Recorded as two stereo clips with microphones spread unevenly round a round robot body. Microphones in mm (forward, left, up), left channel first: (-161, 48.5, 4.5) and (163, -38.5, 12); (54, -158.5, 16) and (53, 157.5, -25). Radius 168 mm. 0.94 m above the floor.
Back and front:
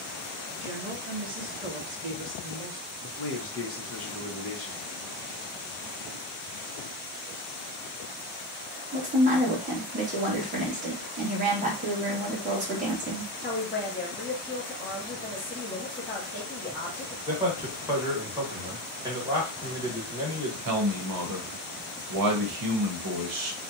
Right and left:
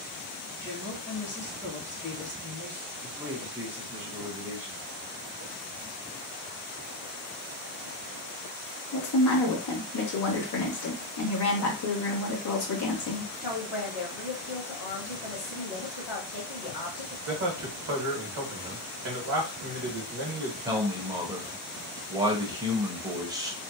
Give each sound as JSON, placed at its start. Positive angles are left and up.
{"t": 0.6, "sound": "a woman speaking", "azimuth_deg": -30, "distance_m": 1.4}
{"t": 3.0, "sound": "a man speaking", "azimuth_deg": 160, "distance_m": 0.6}
{"t": 8.9, "sound": "a woman speaking", "azimuth_deg": -80, "distance_m": 1.1}
{"t": 13.4, "sound": "a woman speaking", "azimuth_deg": -110, "distance_m": 1.2}
{"t": 17.2, "sound": "a man speaking", "azimuth_deg": 60, "distance_m": 1.1}
{"t": 20.6, "sound": "a man speaking", "azimuth_deg": 15, "distance_m": 0.8}